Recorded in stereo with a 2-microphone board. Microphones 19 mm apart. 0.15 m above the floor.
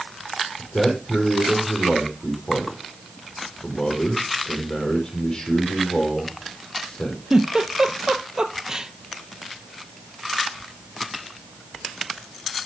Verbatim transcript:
That period of her life we parted. Her mother, in marriage to Monsieur Duval, sent.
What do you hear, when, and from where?
0.6 s a man speaking: 25° left (ahead or behind), 5.5 m
7.3 s a giggle: 40° right (ahead or behind), 1.0 m